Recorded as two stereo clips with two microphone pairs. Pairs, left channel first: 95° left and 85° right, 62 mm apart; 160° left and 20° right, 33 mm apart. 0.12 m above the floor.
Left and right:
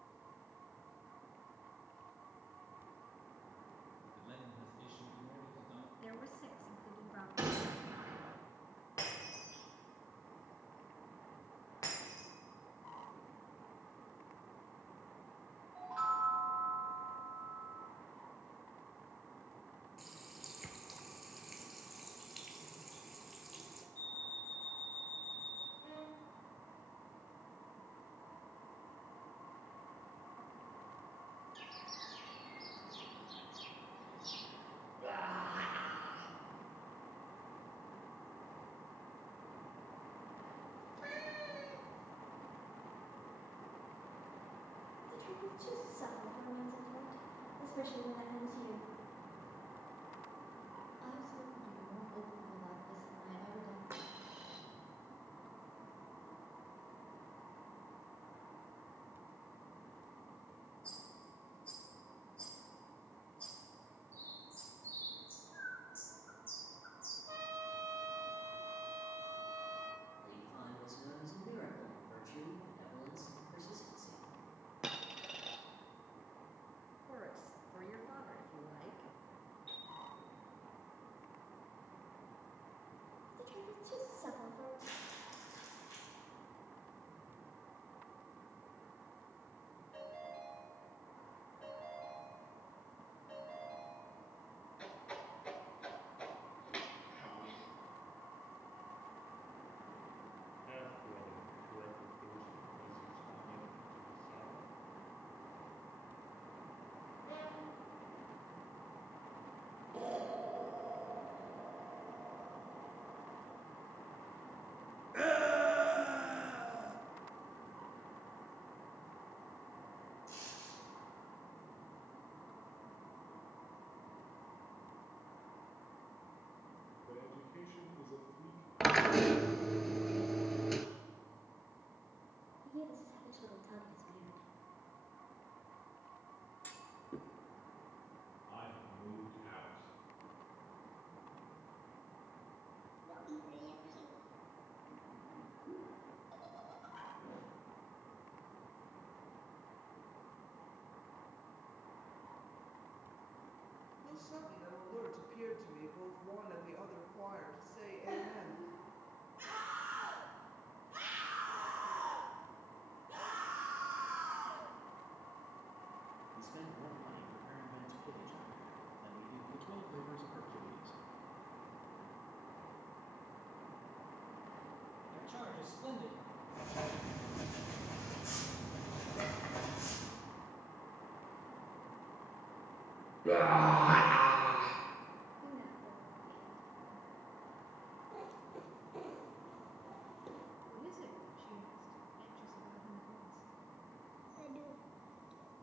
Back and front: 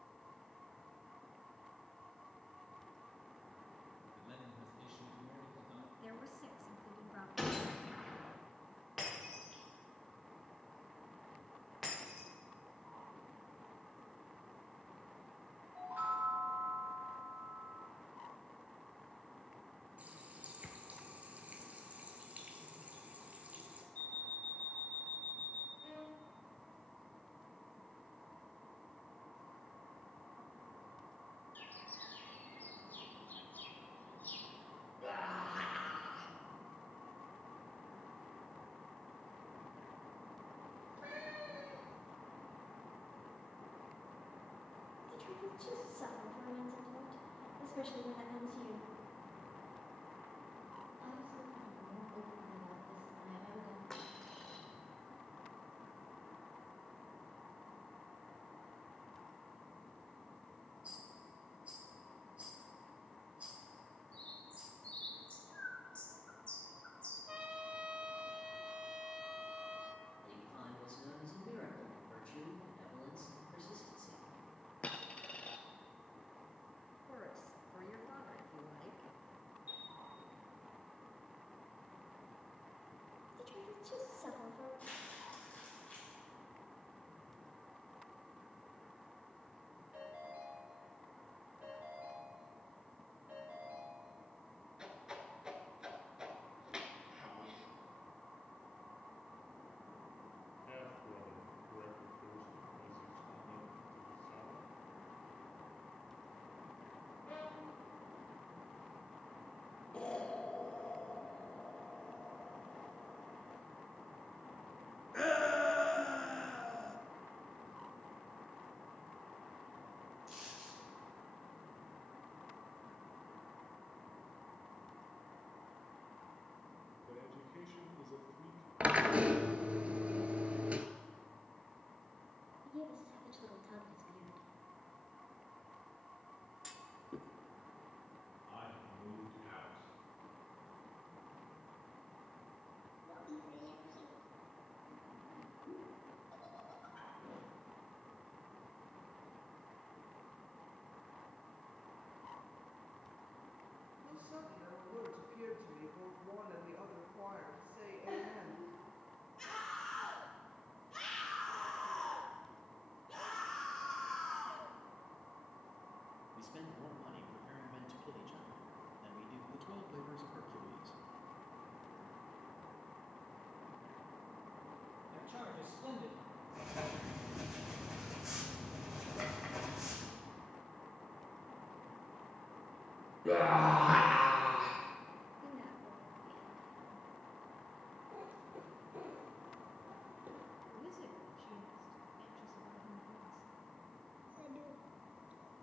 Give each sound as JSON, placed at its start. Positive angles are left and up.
{"t": 4.1, "sound": "a man speaking", "azimuth_deg": -110, "distance_m": 1.7}
{"t": 6.0, "sound": "a woman speaking", "azimuth_deg": 75, "distance_m": 1.2}
{"t": 7.4, "sound": "a gunshot", "azimuth_deg": -115, "distance_m": 2.0}
{"t": 9.0, "sound": "breaking glass", "azimuth_deg": 65, "distance_m": 3.5}
{"t": 15.8, "sound": "a chime", "azimuth_deg": -10, "distance_m": 4.0}
{"t": 20.0, "sound": "a running tap", "azimuth_deg": 5, "distance_m": 1.3}
{"t": 23.9, "sound": "an alarm clock", "azimuth_deg": 160, "distance_m": 1.2}
{"t": 25.8, "sound": "a violin", "azimuth_deg": 55, "distance_m": 5.5}
{"t": 31.6, "sound": "a bird", "azimuth_deg": 180, "distance_m": 0.7}
{"t": 35.0, "sound": "a scream", "azimuth_deg": -135, "distance_m": 2.5}
{"t": 40.7, "sound": "a cat meowing", "azimuth_deg": 0, "distance_m": 3.5}
{"t": 45.0, "sound": "a woman speaking", "azimuth_deg": 85, "distance_m": 3.5}
{"t": 51.0, "sound": "a woman speaking", "azimuth_deg": 10, "distance_m": 4.0}
{"t": 53.9, "sound": "a dropped coin", "azimuth_deg": -130, "distance_m": 3.0}
{"t": 60.8, "sound": "a rattle", "azimuth_deg": 25, "distance_m": 4.0}
{"t": 64.1, "sound": "a bird", "azimuth_deg": 125, "distance_m": 1.4}
{"t": 67.3, "sound": "a trumpet", "azimuth_deg": -80, "distance_m": 0.9}
{"t": 70.2, "sound": "a man speaking", "azimuth_deg": 100, "distance_m": 5.0}
{"t": 74.8, "sound": "a dropped coin", "azimuth_deg": -165, "distance_m": 0.9}
{"t": 77.1, "sound": "a woman speaking", "azimuth_deg": -145, "distance_m": 1.7}
{"t": 79.7, "sound": "a chime", "azimuth_deg": 15, "distance_m": 4.5}
{"t": 83.3, "sound": "a woman speaking", "azimuth_deg": -115, "distance_m": 3.0}
{"t": 84.8, "sound": "crumpling", "azimuth_deg": 110, "distance_m": 4.5}
{"t": 89.9, "sound": "a ringtone", "azimuth_deg": 20, "distance_m": 5.0}
{"t": 94.8, "sound": "a whoosh", "azimuth_deg": 35, "distance_m": 1.4}
{"t": 100.7, "sound": "a man speaking", "azimuth_deg": 160, "distance_m": 2.5}
{"t": 107.3, "sound": "a violin", "azimuth_deg": 110, "distance_m": 2.5}
{"t": 109.9, "sound": "an explosion", "azimuth_deg": -150, "distance_m": 0.9}
{"t": 115.1, "sound": "a shout", "azimuth_deg": -145, "distance_m": 1.2}
{"t": 120.3, "sound": "a dropped coin", "azimuth_deg": 60, "distance_m": 4.5}
{"t": 127.1, "sound": "a man speaking", "azimuth_deg": 80, "distance_m": 1.8}
{"t": 128.8, "sound": "a drill", "azimuth_deg": 10, "distance_m": 0.7}
{"t": 132.7, "sound": "a woman speaking", "azimuth_deg": -80, "distance_m": 1.8}
{"t": 136.6, "sound": "a clunk", "azimuth_deg": 55, "distance_m": 0.9}
{"t": 138.5, "sound": "a man speaking", "azimuth_deg": 85, "distance_m": 3.5}
{"t": 143.1, "sound": "laughter", "azimuth_deg": -165, "distance_m": 2.0}
{"t": 147.2, "sound": "a thud", "azimuth_deg": 60, "distance_m": 6.0}
{"t": 154.0, "sound": "a woman speaking", "azimuth_deg": 0, "distance_m": 2.5}
{"t": 158.1, "sound": "a giggle", "azimuth_deg": 110, "distance_m": 4.0}
{"t": 159.4, "sound": "a scream", "azimuth_deg": -135, "distance_m": 2.5}
{"t": 166.3, "sound": "a man speaking", "azimuth_deg": -110, "distance_m": 2.0}
{"t": 169.5, "sound": "a man speaking", "azimuth_deg": 65, "distance_m": 1.2}
{"t": 175.1, "sound": "a man speaking", "azimuth_deg": -20, "distance_m": 4.0}
{"t": 176.5, "sound": "writing", "azimuth_deg": 50, "distance_m": 3.0}
{"t": 183.2, "sound": "a scream", "azimuth_deg": 50, "distance_m": 1.8}
{"t": 185.4, "sound": "a woman speaking", "azimuth_deg": -100, "distance_m": 2.5}
{"t": 188.1, "sound": "a cat meowing", "azimuth_deg": 0, "distance_m": 1.6}
{"t": 190.7, "sound": "a woman speaking", "azimuth_deg": -125, "distance_m": 1.1}
{"t": 194.1, "sound": "a child speaking", "azimuth_deg": -15, "distance_m": 0.9}